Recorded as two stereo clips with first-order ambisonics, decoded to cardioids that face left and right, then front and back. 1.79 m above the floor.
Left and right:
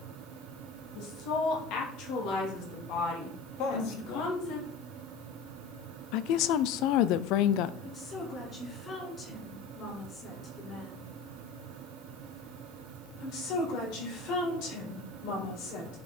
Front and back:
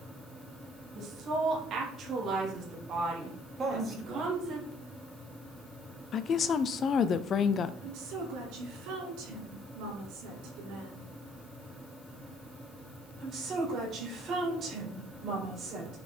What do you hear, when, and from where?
0.9 s a woman speaking: 120° left, 2.5 m
3.6 s a man speaking: 110° left, 2.5 m
6.1 s a woman speaking: 60° left, 0.6 m
7.8 s a woman speaking: 160° left, 5 m
13.2 s a woman speaking: 120° left, 5.5 m